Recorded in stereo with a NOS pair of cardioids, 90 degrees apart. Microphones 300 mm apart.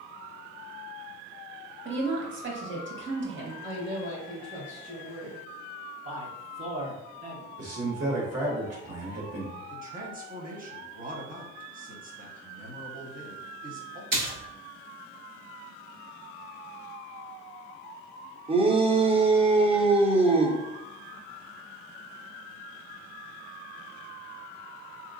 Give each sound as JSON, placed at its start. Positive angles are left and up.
{"t": 1.9, "sound": "a woman speaking", "azimuth_deg": -45, "distance_m": 1.4}
{"t": 3.6, "sound": "a woman speaking", "azimuth_deg": -45, "distance_m": 1.2}
{"t": 6.0, "sound": "a man speaking", "azimuth_deg": -60, "distance_m": 1.2}
{"t": 7.6, "sound": "a man speaking", "azimuth_deg": -60, "distance_m": 1.6}
{"t": 9.7, "sound": "a man speaking", "azimuth_deg": -30, "distance_m": 1.1}
{"t": 14.1, "sound": "a splash", "azimuth_deg": -45, "distance_m": 1.0}
{"t": 18.5, "sound": "a shout", "azimuth_deg": -20, "distance_m": 0.7}